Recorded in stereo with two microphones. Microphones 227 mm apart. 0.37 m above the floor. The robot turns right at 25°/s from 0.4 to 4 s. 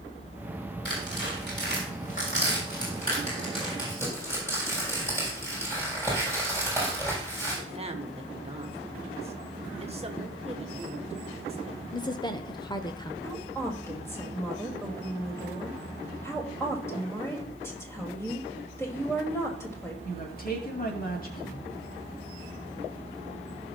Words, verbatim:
Missus Bennet could hardly come. How often, said Mother, opening the door, how often am I to tell you that you are not to play? You have taken my latchkey.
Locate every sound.
0.8 s tearing paper: 90° left, 6 m; by 7.5 s 10° left (ahead or behind), 6 m
7.6 s a woman speaking: 25° right (ahead or behind), 1.3 m
11.9 s a woman speaking: 20° left (ahead or behind), 0.8 m
13.2 s a woman speaking: 10° left (ahead or behind), 2 m
20.1 s a woman speaking: 40° left (ahead or behind), 2.5 m